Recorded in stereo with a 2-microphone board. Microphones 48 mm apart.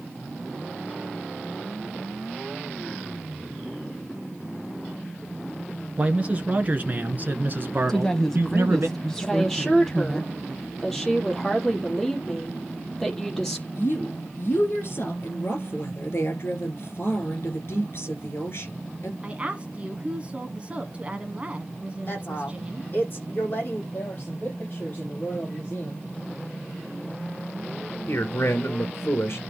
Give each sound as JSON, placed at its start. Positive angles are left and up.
{"t": 6.0, "sound": "a man speaking", "side_deg": -30, "distance_m": 2.5}
{"t": 7.9, "sound": "a woman speaking", "side_deg": 10, "distance_m": 1.6}
{"t": 9.2, "sound": "a woman speaking", "side_deg": 5, "distance_m": 5.0}
{"t": 13.8, "sound": "a woman speaking", "side_deg": 55, "distance_m": 5.5}
{"t": 15.2, "sound": "a woman speaking", "side_deg": 55, "distance_m": 6.0}
{"t": 19.2, "sound": "a woman speaking", "side_deg": -25, "distance_m": 1.4}
{"t": 22.1, "sound": "a woman speaking", "side_deg": 40, "distance_m": 7.5}
{"t": 23.9, "sound": "a man speaking", "side_deg": 40, "distance_m": 6.0}
{"t": 28.1, "sound": "a man speaking", "side_deg": 55, "distance_m": 3.0}